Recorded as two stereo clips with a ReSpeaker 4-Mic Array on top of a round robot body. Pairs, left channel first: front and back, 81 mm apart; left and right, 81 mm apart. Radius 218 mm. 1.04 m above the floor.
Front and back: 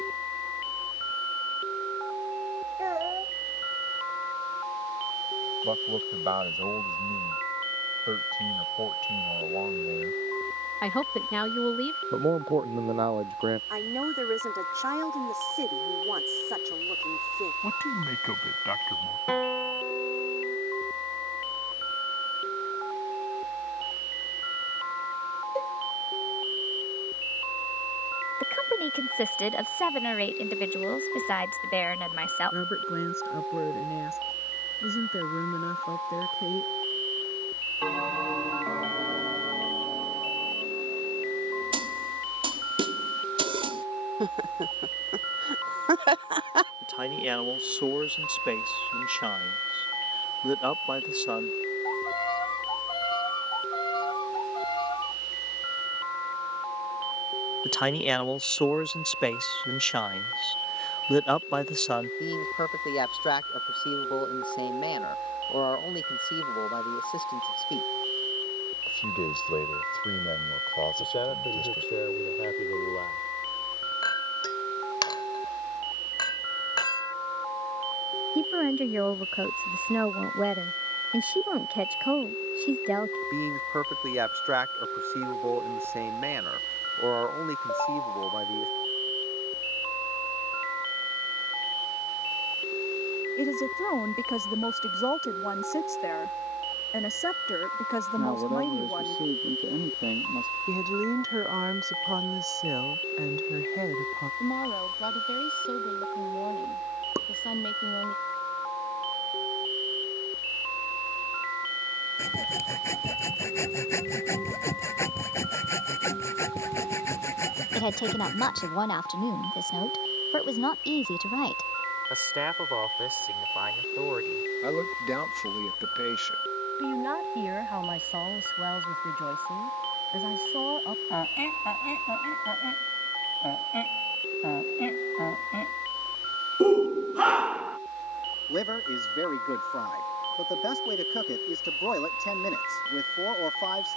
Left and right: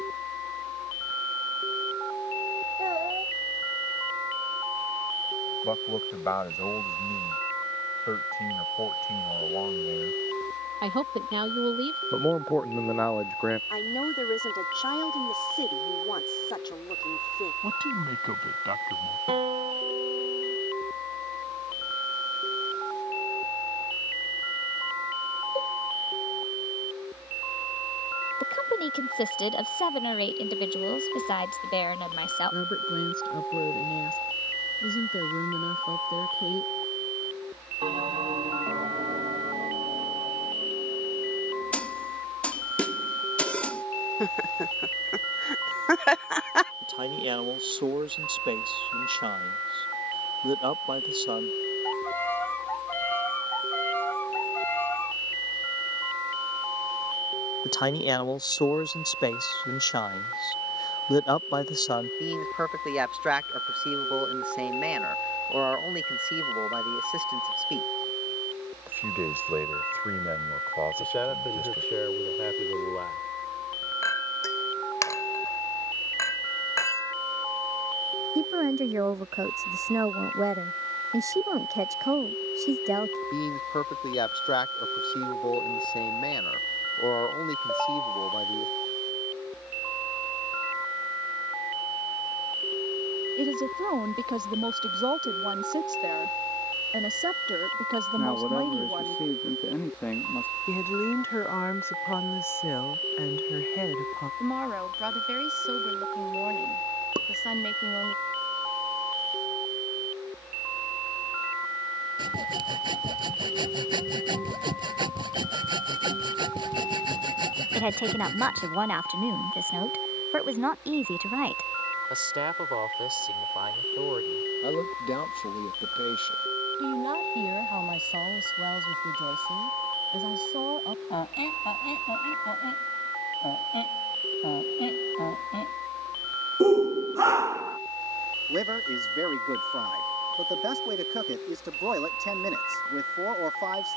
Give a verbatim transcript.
Buck looked about as old as me. Thirteen or fourteen or along there. I hope that now you will leave. But more important than the knowledge, Grant. I know there isn't a child in the city who wants such a looking thing. What do you make of it, Doctor Morton? The company consisted of seven or eight individuals besides the Baron and myself. Robert glanced upward and asked, "Isn't there room enough up there, Kate?" The tiny animal soars in space and shines, lit up by the sun. The tiny animal soars in space and shines, lit up by the sun. Beings perfectly abstract are perceivable in the same manner, or are only conceivable by the assistance of speech. A few days later, three men were closeted. She sat up in her chair with a happy little laugh. Keep her under your overcoat so the snow won't wet her, and she won't catch cold. She's delicate. Beings perfectly abstract are perceivable in the same manner, or are only conceivable by the... It is a throne because the most exalted one sits there, and a scepter because the now, most mighty one... Now whatever is received into anything must... She had leaned her arms upon the sill, and her head upon... Tomorrow brought a very sober-looking morning, the sun making only... It had taken up much of one afternoon, this note, for it was not easy to write. A staff of office signifying authority. I looked doubtfully at the patient. Do you not hear how my song swells with rejoicing as I soar up? Uh, eh, uh, eh, uh, eh, uh, eh, uh, eh, uh, eh, uh, eh. Liver is very good fried, but the best way to cook it is to broil it ten minutes with four or five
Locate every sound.
2.8 s a child speaking: 125° right
5.6 s a man speaking: 150° left
10.8 s a woman speaking: 75° right
12.1 s a man speaking: 170° left
13.7 s a woman speaking: 130° left
17.6 s a man speaking: 60° right
19.3 s a guitar: 80° right
25.6 s a cowbell: 85° left
28.4 s a woman speaking: 70° left
32.5 s a woman speaking: 60° left
37.8 s a bell: 90° right
41.7 s a snare drum: 170° left
44.2 s laughter: 170° left
46.8 s a man speaking: 105° right
51.9 s a violin: 25° left
57.6 s a man speaking: 80° left
62.2 s a man speaking: 10° right
68.9 s a man speaking: 20° right
71.0 s a man speaking: 15° left
74.0 s a clink: 35° left
78.3 s a woman speaking: 115° right
83.3 s a man speaking: 120° left
87.7 s a ringtone: 10° left
93.4 s a woman speaking: 55° right
98.2 s a man speaking: 160° left
100.7 s a woman speaking: 150° left
104.4 s a woman speaking: 5° right
107.2 s a pop: 120° right
112.2 s sawing: 55° right
117.7 s a woman speaking: 20° right
122.1 s a man speaking: 110° right
124.6 s a man speaking: 90° left
126.8 s a woman speaking: 110° right
131.1 s a squeak: 70° left
136.6 s a shout: 110° right
138.5 s a man speaking: 40° right